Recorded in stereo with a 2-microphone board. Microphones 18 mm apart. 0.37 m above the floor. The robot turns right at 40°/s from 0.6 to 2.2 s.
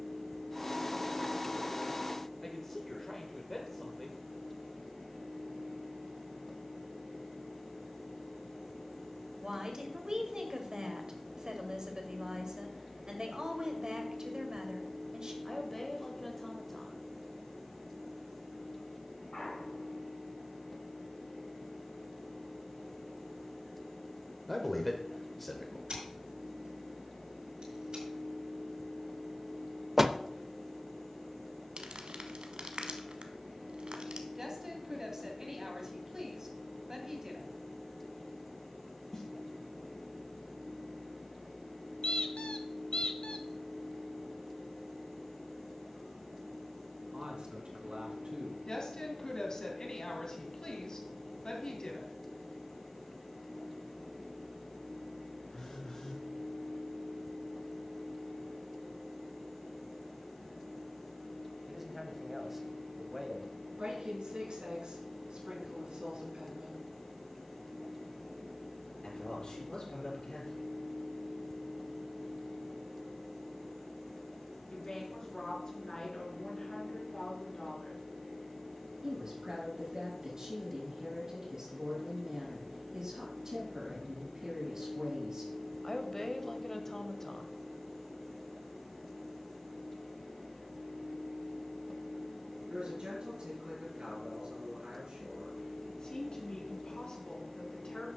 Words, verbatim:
I can see you're trying to invent something. Why didn't we think of that? Said Elizabeth Eliza, and they all went back to their mother. And she, I obey like an automaton. I believe it, said Michael. Destin could have said any hours he pleased, but he didn't. I started to laugh too. Destin could have said any hours he pleased, but he didn't. He doesn't have anything else. The whale. Break in six eggs, sprinkle with salt and pepper. After all, she was brought up Catholic. Your bank was robbed tonight of one hundred thousand dollars. He was proud of the fact that she had inherited his lordly manner, his hot temper and imperious ways. I obeyed like an automaton. There was a gentle tinkling of cowbells on the Ohio shore. It seemed to me impossible that the terrible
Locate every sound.
2.4 s a man speaking: 15° left (ahead or behind), 1.3 m
9.4 s a woman speaking: 45° right (ahead or behind), 1.9 m
15.4 s a woman speaking: 10° left (ahead or behind), 1.5 m
19.3 s a clunk: 75° left (ahead or behind), 5.5 m
24.5 s a man speaking: 5° left (ahead or behind), 1.0 m
25.9 s scissors: 75° right (ahead or behind), 6 m
30.0 s a door slam: 20° right (ahead or behind), 0.5 m
31.8 s crumpling: 80° right, 1.1 m
34.4 s a woman speaking: 30° right (ahead or behind), 2.5 m
39.1 s a snare drum: 30° left (ahead or behind), 4.5 m
42.0 s a squeak: 75° left (ahead or behind), 0.9 m
47.1 s a man speaking: 75° right (ahead or behind), 3.5 m
48.7 s a woman speaking: 45° left (ahead or behind), 3 m
55.5 s a phone buzzing: 35° left (ahead or behind), 4.5 m
61.7 s a man speaking: 10° right (ahead or behind), 1.7 m
63.8 s a woman speaking: 75° right (ahead or behind), 4 m
69.0 s a man speaking: 60° left (ahead or behind), 6 m
74.7 s a woman speaking: 45° left (ahead or behind), 5 m
79.0 s a woman speaking: 35° right (ahead or behind), 6.5 m
85.8 s a woman speaking: 25° left (ahead or behind), 1.4 m
92.7 s a man speaking: 80° right, 5.5 m
95.9 s a woman speaking: 60° left (ahead or behind), 4 m